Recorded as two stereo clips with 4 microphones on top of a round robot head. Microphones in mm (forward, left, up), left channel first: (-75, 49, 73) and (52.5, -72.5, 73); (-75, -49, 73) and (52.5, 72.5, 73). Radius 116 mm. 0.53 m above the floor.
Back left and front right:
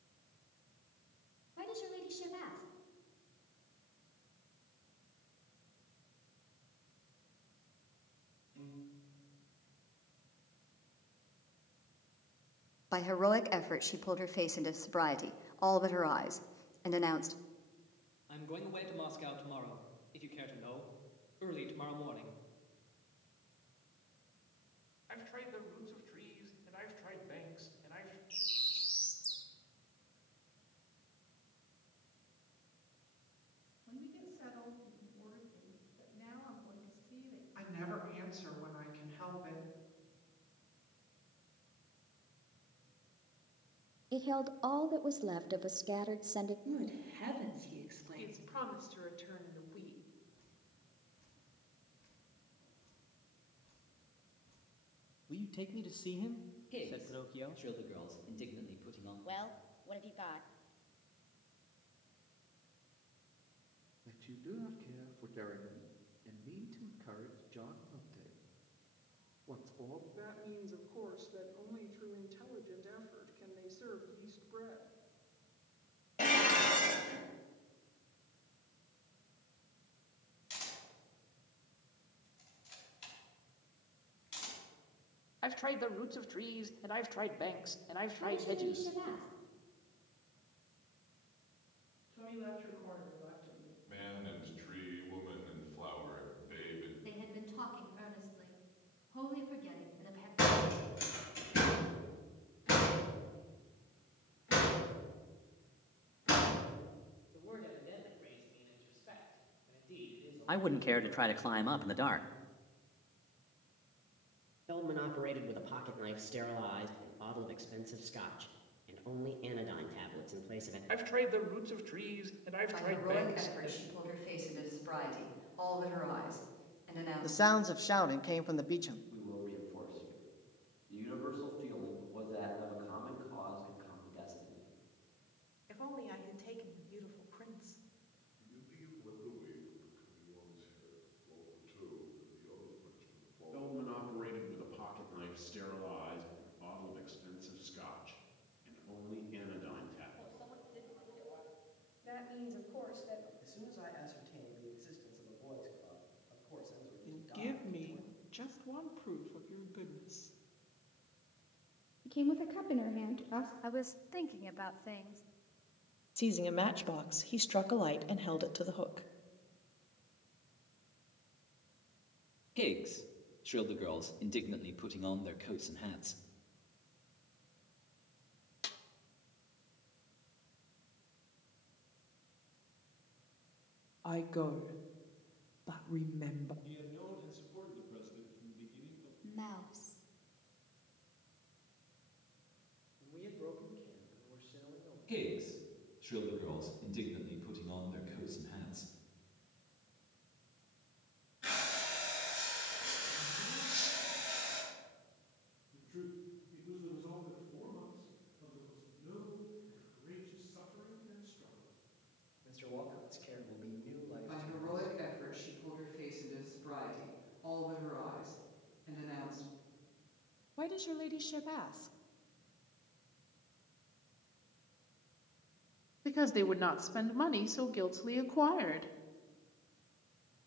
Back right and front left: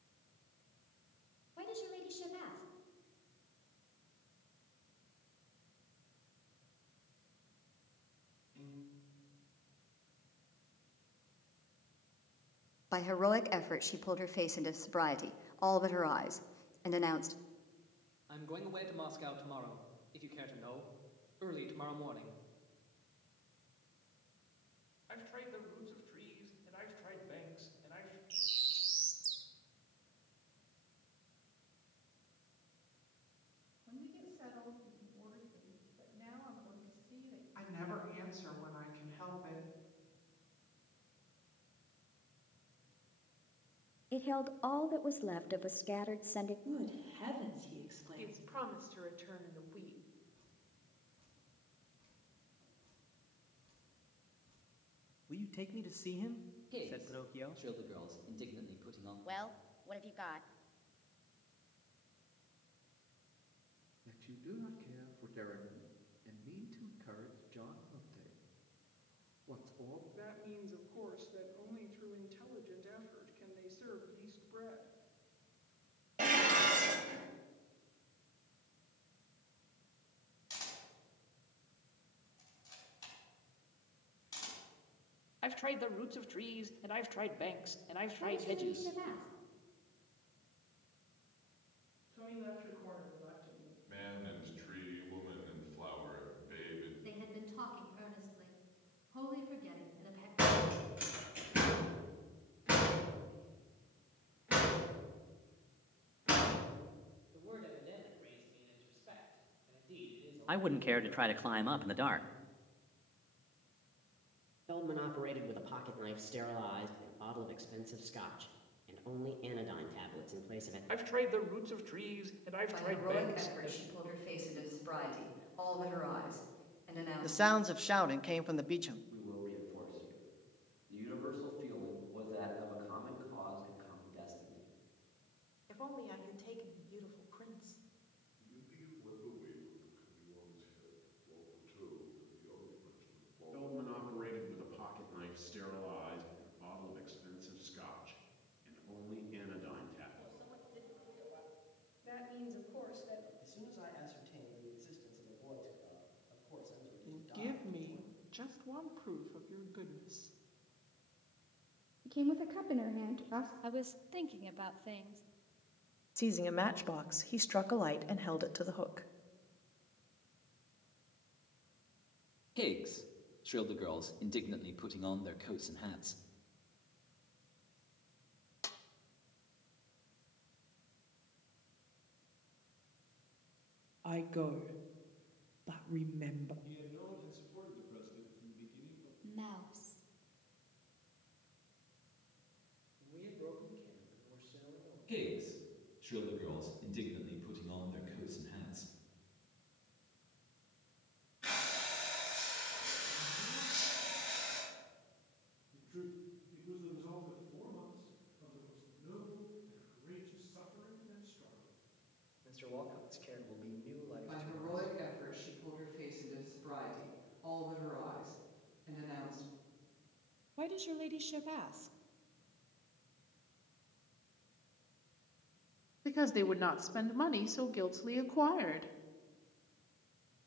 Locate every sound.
1.6 s a woman speaking: 165° left, 3 m
8.6 s a piano: 95° left, 6.5 m
12.9 s a woman speaking: straight behind, 0.6 m
18.3 s a man speaking: 105° left, 1.6 m
25.1 s a man speaking: 165° left, 3.5 m
28.3 s a bird: 50° left, 0.9 m
33.9 s a woman speaking: 110° left, 4 m
37.5 s a woman speaking: 150° left, 5.5 m
44.1 s a woman speaking: 70° right, 0.6 m
46.6 s a woman speaking: 15° right, 2 m
48.2 s a woman speaking: 120° left, 2 m
50.3 s dripping: 105° left, 4 m
55.3 s a man speaking: 160° left, 0.8 m
56.7 s a man speaking: 105° left, 1.5 m
59.2 s a woman speaking: 135° left, 0.7 m
64.0 s a man speaking: 25° left, 1.3 m
70.1 s a woman speaking: 25° left, 2 m
76.2 s dishes clattering: 90° left, 2 m
80.5 s a camera shutter: 155° left, 5.5 m
85.4 s a man speaking: 170° right, 0.9 m
88.2 s a woman speaking: 15° left, 2 m
92.1 s a woman speaking: 110° left, 8.5 m
93.9 s a man speaking: 75° left, 5 m
97.0 s a woman speaking: 80° left, 5.5 m
100.4 s a door slam: 125° left, 7 m
107.3 s a man speaking: 95° left, 3 m
110.5 s a man speaking: 100° left, 0.7 m
114.7 s a man speaking: 5° right, 1.2 m
120.9 s a man speaking: 5° right, 1.4 m
122.7 s a woman speaking: 145° left, 3.5 m
127.2 s a man speaking: 125° left, 0.6 m
129.1 s a man speaking: 80° left, 5 m
135.7 s a woman speaking: 160° left, 2 m
138.4 s a man speaking: 145° left, 7.5 m
143.5 s a man speaking: 90° left, 6 m
150.2 s a microwave: 75° left, 3.5 m
152.0 s a woman speaking: straight behind, 3.5 m
153.4 s a man speaking: 175° left, 4 m
157.1 s a woman speaking: 100° left, 1.3 m
162.1 s a woman speaking: 95° left, 0.9 m
163.6 s a woman speaking: 70° left, 0.7 m
166.2 s a woman speaking: 155° left, 0.7 m
172.6 s a man speaking: 170° left, 1.0 m
178.6 s a snare drum: 150° left, 0.6 m
184.0 s a woman speaking: 75° left, 1.0 m
186.6 s a man speaking: 175° right, 5 m
189.2 s a woman speaking: 75° left, 1.1 m
193.0 s a man speaking: 55° left, 2 m
195.1 s a man speaking: 175° left, 5 m
201.4 s breathing: 140° left, 7 m
203.6 s cutlery clinking: 155° left, 7 m
205.7 s a man speaking: 110° left, 7.5 m
212.4 s a man speaking: 135° left, 3 m
214.3 s a woman speaking: 105° left, 6 m
220.6 s a woman speaking: 80° left, 0.9 m
226.1 s a woman speaking: straight behind, 0.9 m